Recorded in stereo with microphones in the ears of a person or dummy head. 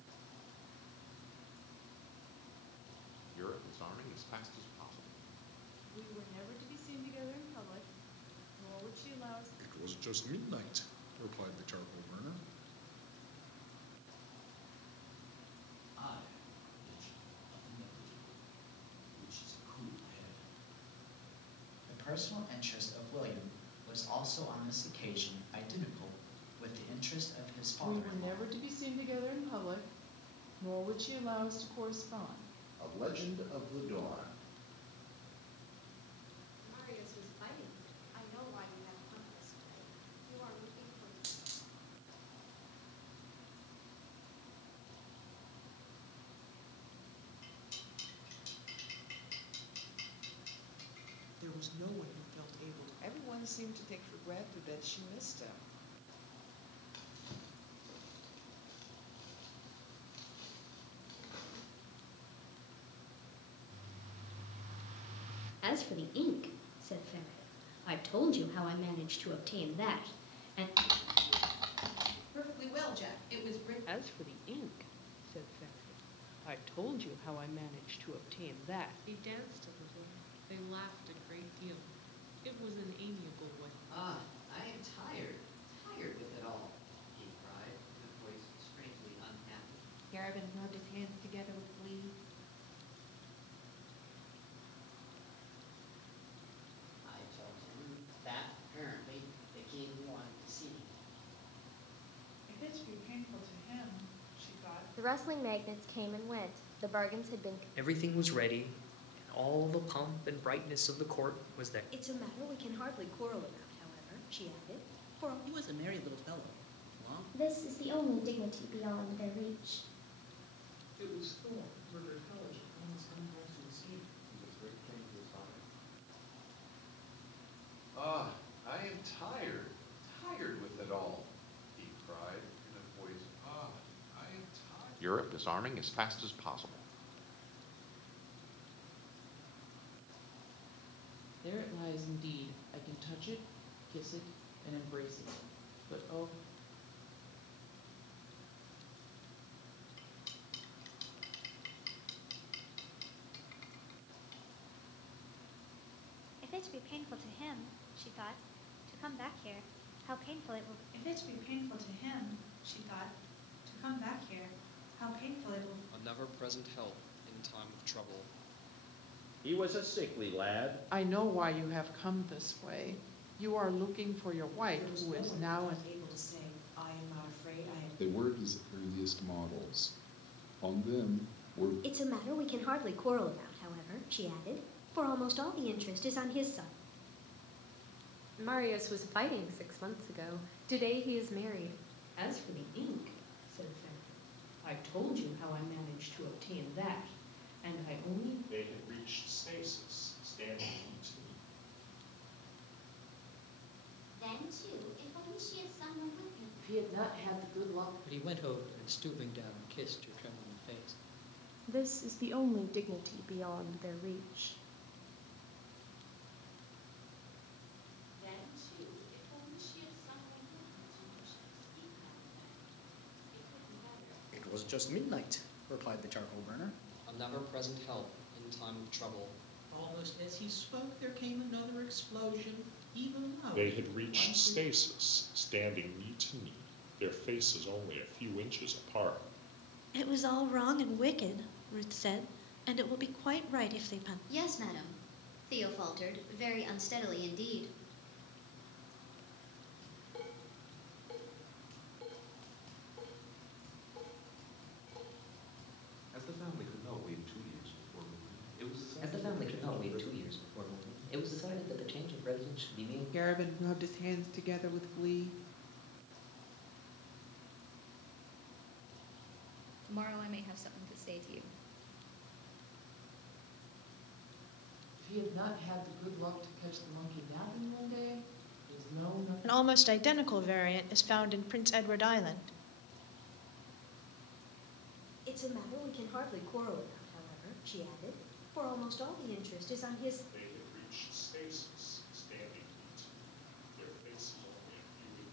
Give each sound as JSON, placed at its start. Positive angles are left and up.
{"t": 3.3, "sound": "a man speaking", "side_deg": 80, "distance_m": 0.6}
{"t": 5.9, "sound": "a woman speaking", "side_deg": 15, "distance_m": 1.3}
{"t": 9.6, "sound": "a man speaking", "side_deg": -65, "distance_m": 0.7}
{"t": 16.0, "sound": "a man speaking", "side_deg": 80, "distance_m": 5.0}
{"t": 21.9, "sound": "a man speaking", "side_deg": 45, "distance_m": 3.0}
{"t": 27.8, "sound": "a woman speaking", "side_deg": -25, "distance_m": 1.0}
{"t": 32.8, "sound": "a man speaking", "side_deg": -30, "distance_m": 1.4}
{"t": 36.6, "sound": "a woman speaking", "side_deg": 65, "distance_m": 4.5}
{"t": 38.1, "sound": "a woman speaking", "side_deg": 75, "distance_m": 2.0}
{"t": 41.2, "sound": "a dropped coin", "side_deg": -35, "distance_m": 0.8}
{"t": 47.4, "sound": "cutlery clinking", "side_deg": 60, "distance_m": 3.5}
{"t": 51.4, "sound": "a woman speaking", "side_deg": -85, "distance_m": 1.0}
{"t": 53.0, "sound": "a woman speaking", "side_deg": 35, "distance_m": 0.9}
{"t": 56.9, "sound": "a drawer", "side_deg": 20, "distance_m": 1.2}
{"t": 63.7, "sound": "a bird", "side_deg": -35, "distance_m": 0.6}
{"t": 65.6, "sound": "a woman speaking", "side_deg": 45, "distance_m": 1.0}
{"t": 70.8, "sound": "typing on a keyboard", "side_deg": -20, "distance_m": 0.6}
{"t": 72.3, "sound": "a woman speaking", "side_deg": 55, "distance_m": 2.5}
{"t": 73.9, "sound": "a woman speaking", "side_deg": 10, "distance_m": 0.6}
{"t": 79.1, "sound": "a woman speaking", "side_deg": -55, "distance_m": 0.8}
{"t": 83.9, "sound": "a man speaking", "side_deg": 75, "distance_m": 3.5}
{"t": 90.1, "sound": "a woman speaking", "side_deg": 10, "distance_m": 1.0}
{"t": 97.0, "sound": "a man speaking", "side_deg": 5, "distance_m": 2.5}
{"t": 102.5, "sound": "a woman speaking", "side_deg": 40, "distance_m": 2.5}
{"t": 105.0, "sound": "a woman speaking", "side_deg": -20, "distance_m": 0.5}
{"t": 107.8, "sound": "a man speaking", "side_deg": 50, "distance_m": 0.8}
{"t": 111.9, "sound": "a woman speaking", "side_deg": 0, "distance_m": 1.2}
{"t": 115.5, "sound": "a man speaking", "side_deg": -50, "distance_m": 0.7}
{"t": 117.3, "sound": "a woman speaking", "side_deg": 20, "distance_m": 1.1}
{"t": 121.0, "sound": "a woman speaking", "side_deg": 75, "distance_m": 4.5}
{"t": 122.7, "sound": "a man speaking", "side_deg": 20, "distance_m": 1.6}
{"t": 127.9, "sound": "a man speaking", "side_deg": 15, "distance_m": 2.5}
{"t": 133.4, "sound": "a man speaking", "side_deg": 70, "distance_m": 5.5}
{"t": 135.0, "sound": "a man speaking", "side_deg": -10, "distance_m": 0.6}
{"t": 141.4, "sound": "a woman speaking", "side_deg": 25, "distance_m": 0.9}
{"t": 145.3, "sound": "a snare drum", "side_deg": 55, "distance_m": 3.0}
{"t": 150.0, "sound": "cutlery clinking", "side_deg": 20, "distance_m": 0.8}
{"t": 156.4, "sound": "a woman speaking", "side_deg": -5, "distance_m": 0.7}
{"t": 160.9, "sound": "a woman speaking", "side_deg": 55, "distance_m": 2.5}
{"t": 165.9, "sound": "a man speaking", "side_deg": 45, "distance_m": 0.7}
{"t": 169.4, "sound": "a man speaking", "side_deg": -15, "distance_m": 0.6}
{"t": 170.9, "sound": "a woman speaking", "side_deg": -5, "distance_m": 0.8}
{"t": 174.8, "sound": "a woman speaking", "side_deg": 85, "distance_m": 2.5}
{"t": 178.0, "sound": "a man speaking", "side_deg": 25, "distance_m": 1.0}
{"t": 181.8, "sound": "a woman speaking", "side_deg": -10, "distance_m": 0.8}
{"t": 188.4, "sound": "a woman speaking", "side_deg": -15, "distance_m": 0.8}
{"t": 192.2, "sound": "a woman speaking", "side_deg": 55, "distance_m": 2.0}
{"t": 198.5, "sound": "a man speaking", "side_deg": 10, "distance_m": 2.5}
{"t": 200.6, "sound": "a clunk", "side_deg": 65, "distance_m": 4.0}
{"t": 204.1, "sound": "a woman speaking", "side_deg": 70, "distance_m": 4.0}
{"t": 206.6, "sound": "a woman speaking", "side_deg": -50, "distance_m": 1.5}
{"t": 208.1, "sound": "a man speaking", "side_deg": 35, "distance_m": 1.1}
{"t": 211.7, "sound": "a woman speaking", "side_deg": -15, "distance_m": 0.5}
{"t": 218.1, "sound": "a woman speaking", "side_deg": 65, "distance_m": 4.5}
{"t": 224.3, "sound": "a man speaking", "side_deg": 60, "distance_m": 1.0}
{"t": 227.1, "sound": "a man speaking", "side_deg": 30, "distance_m": 1.6}
{"t": 229.7, "sound": "a man speaking", "side_deg": -60, "distance_m": 1.4}
{"t": 233.6, "sound": "a man speaking", "side_deg": -30, "distance_m": 0.7}
{"t": 239.9, "sound": "a woman speaking", "side_deg": 50, "distance_m": 0.7}
{"t": 244.3, "sound": "a woman speaking", "side_deg": 55, "distance_m": 1.2}
{"t": 249.8, "sound": "dishes clattering", "side_deg": 5, "distance_m": 1.9}
{"t": 256.1, "sound": "a man speaking", "side_deg": 5, "distance_m": 2.5}
{"t": 259.0, "sound": "a man speaking", "side_deg": 5, "distance_m": 1.7}
{"t": 263.1, "sound": "a woman speaking", "side_deg": 45, "distance_m": 0.6}
{"t": 269.9, "sound": "a woman speaking", "side_deg": -45, "distance_m": 0.6}
{"t": 275.0, "sound": "a woman speaking", "side_deg": -80, "distance_m": 1.7}
{"t": 279.4, "sound": "a woman speaking", "side_deg": 55, "distance_m": 0.6}
{"t": 285.3, "sound": "a woman speaking", "side_deg": 20, "distance_m": 1.4}
{"t": 290.3, "sound": "a man speaking", "side_deg": 70, "distance_m": 5.0}